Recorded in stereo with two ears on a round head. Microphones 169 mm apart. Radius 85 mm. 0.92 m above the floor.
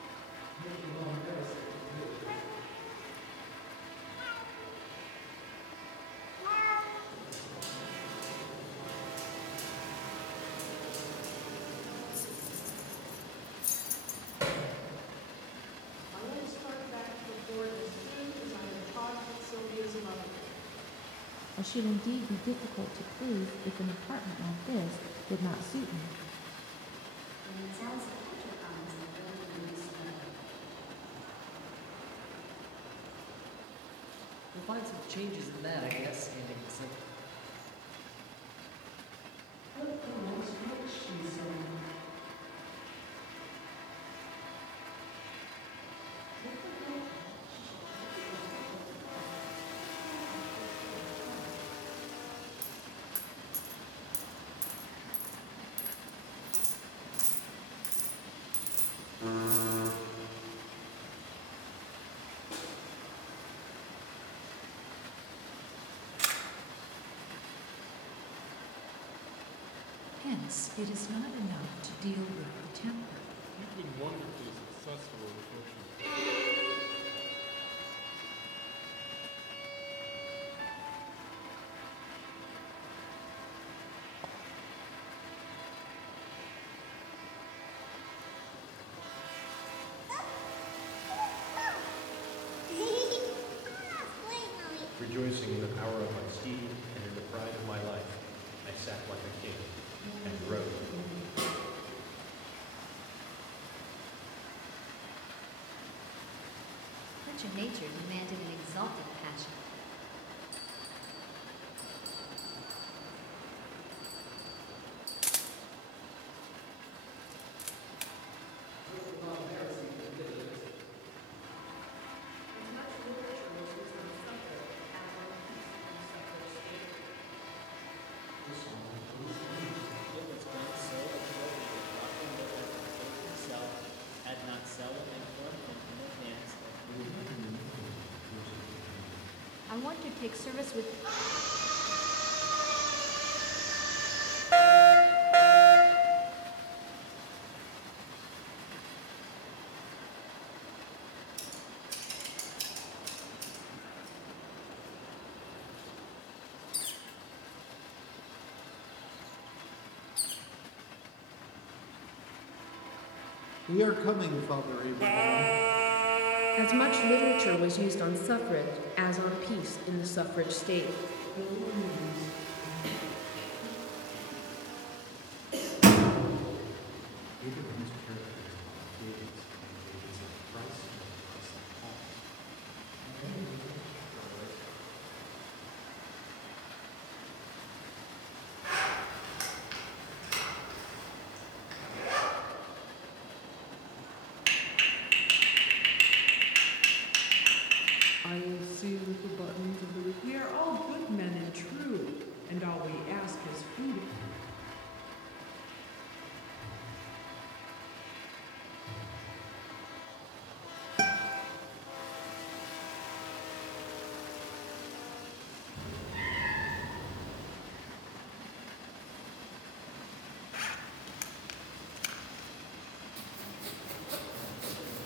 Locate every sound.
0.6 s a man speaking: 50° right (ahead or behind), 4 m
2.2 s a cat meowing: 50° left (ahead or behind), 0.7 m
7.1 s knocking: 85° right, 3.5 m
12.1 s keys jangling: 50° left (ahead or behind), 0.9 m
14.4 s hammering: 15° right (ahead or behind), 1.4 m
16.1 s a woman speaking: 20° left (ahead or behind), 2 m
21.6 s a woman speaking: 20° left (ahead or behind), 0.5 m
27.4 s a woman speaking: centre (ahead or behind), 3.5 m
29.0 s a man speaking: 50° left (ahead or behind), 3 m
34.5 s a man speaking: 50° right (ahead or behind), 1.2 m
35.9 s a finger snap: 80° right, 2 m
39.8 s a woman speaking: 15° left (ahead or behind), 5 m
46.4 s a woman speaking: 80° right, 2.5 m
52.6 s a dropped coin: 20° right (ahead or behind), 1.0 m
59.2 s typing on a keyboard: 45° right (ahead or behind), 1.9 m
62.5 s a snare drum: 35° left (ahead or behind), 2 m
66.2 s a camera shutter: 40° right (ahead or behind), 1.2 m
70.2 s a woman speaking: 45° right (ahead or behind), 0.9 m
73.6 s a man speaking: 40° right (ahead or behind), 0.8 m
76.0 s a violin: 40° right (ahead or behind), 2 m
80.6 s a piano: 55° right (ahead or behind), 2 m
84.2 s a clink: 25° right (ahead or behind), 0.8 m
90.1 s a child speaking: 5° right (ahead or behind), 1.3 m
95.0 s a man speaking: 10° right (ahead or behind), 1.5 m
100.0 s a woman speaking: 85° right, 4.5 m
101.4 s a snare drum: 20° right (ahead or behind), 4 m
107.3 s a woman speaking: 45° right (ahead or behind), 1.1 m
110.5 s a bell: 35° right (ahead or behind), 2.5 m
115.2 s a camera shutter: 5° right (ahead or behind), 0.8 m
118.8 s a man speaking: 75° right (ahead or behind), 2.5 m
122.5 s a woman speaking: 80° right, 3 m
128.3 s a man speaking: 80° right, 4.5 m
130.1 s a man speaking: 35° right (ahead or behind), 1.3 m
136.9 s a man speaking: 55° left (ahead or behind), 2.0 m
139.7 s a woman speaking: 5° left (ahead or behind), 0.8 m
141.0 s a scream: 80° right, 4.5 m
144.5 s a fire alarm: 10° right (ahead or behind), 1.5 m
151.4 s scissors: 65° right (ahead or behind), 2 m
156.7 s a bird: 25° left (ahead or behind), 1.0 m
163.7 s a man speaking: 30° left (ahead or behind), 0.8 m
165.0 s singing: 65° right (ahead or behind), 0.7 m
166.6 s a woman speaking: 50° left (ahead or behind), 0.9 m
171.3 s a woman speaking: 40° right (ahead or behind), 4 m
172.8 s a cough: 65° right (ahead or behind), 2 m
175.8 s a door slam: 40° right (ahead or behind), 1.0 m
177.4 s a man speaking: 25° left (ahead or behind), 1.2 m
183.0 s a man speaking: 85° right, 4.5 m
188.6 s a zipper: 75° right (ahead or behind), 4 m
194.5 s a clap: 75° right (ahead or behind), 1.7 m
198.2 s a woman speaking: 5° left (ahead or behind), 0.6 m
200.2 s a woman speaking: 45° left (ahead or behind), 1.0 m
204.1 s a cupboard door: 20° left (ahead or behind), 3.5 m
211.0 s a guitar: 20° right (ahead or behind), 0.6 m
215.8 s a cat meowing: 40° right (ahead or behind), 2.5 m
220.5 s a zipper: 45° left (ahead or behind), 1.0 m
223.2 s sawing: 55° right (ahead or behind), 1.8 m